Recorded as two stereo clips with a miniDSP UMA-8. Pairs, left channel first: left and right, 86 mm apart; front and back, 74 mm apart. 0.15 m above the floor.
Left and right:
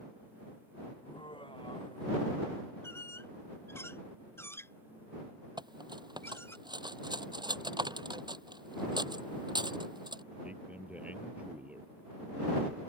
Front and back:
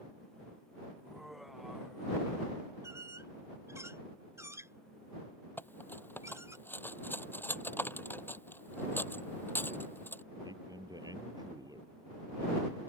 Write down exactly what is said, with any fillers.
Take them to any jeweler.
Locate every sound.
1.0 s laughter: 90° left
2.8 s a squeak: 140° left
5.6 s cutlery clinking: 60° right
10.4 s a man speaking: 165° right